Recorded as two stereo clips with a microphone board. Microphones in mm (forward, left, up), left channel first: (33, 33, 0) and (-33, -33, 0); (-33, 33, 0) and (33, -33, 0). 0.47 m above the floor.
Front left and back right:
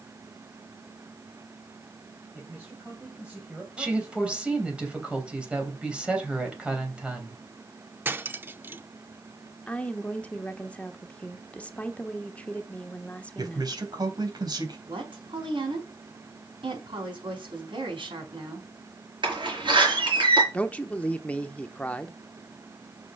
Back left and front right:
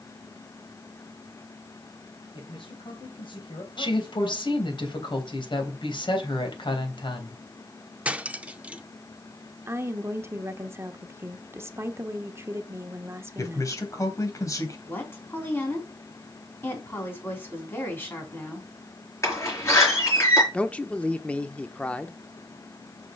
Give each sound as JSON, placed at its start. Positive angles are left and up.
{"t": 2.3, "sound": "a man speaking", "azimuth_deg": 150, "distance_m": 3.5}
{"t": 3.8, "sound": "a woman speaking", "azimuth_deg": 150, "distance_m": 3.0}
{"t": 8.1, "sound": "cutlery clinking", "azimuth_deg": -100, "distance_m": 0.6}
{"t": 9.7, "sound": "a woman speaking", "azimuth_deg": -15, "distance_m": 0.9}
{"t": 13.4, "sound": "a man speaking", "azimuth_deg": -175, "distance_m": 3.0}
{"t": 14.9, "sound": "a woman speaking", "azimuth_deg": -160, "distance_m": 4.5}
{"t": 19.2, "sound": "a door slam", "azimuth_deg": -170, "distance_m": 5.0}
{"t": 20.5, "sound": "a man speaking", "azimuth_deg": 90, "distance_m": 0.8}